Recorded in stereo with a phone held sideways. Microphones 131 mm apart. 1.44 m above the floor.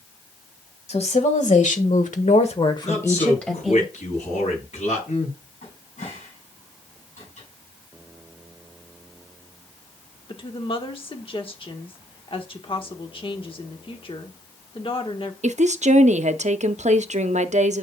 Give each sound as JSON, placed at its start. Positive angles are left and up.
{"t": 0.9, "sound": "a woman speaking", "side_deg": 60, "distance_m": 2.0}
{"t": 2.8, "sound": "a man speaking", "side_deg": 65, "distance_m": 6.0}
{"t": 5.6, "sound": "a cupboard door", "side_deg": 75, "distance_m": 5.0}
{"t": 10.3, "sound": "a woman speaking", "side_deg": 40, "distance_m": 1.3}
{"t": 15.4, "sound": "a woman speaking", "side_deg": -65, "distance_m": 0.6}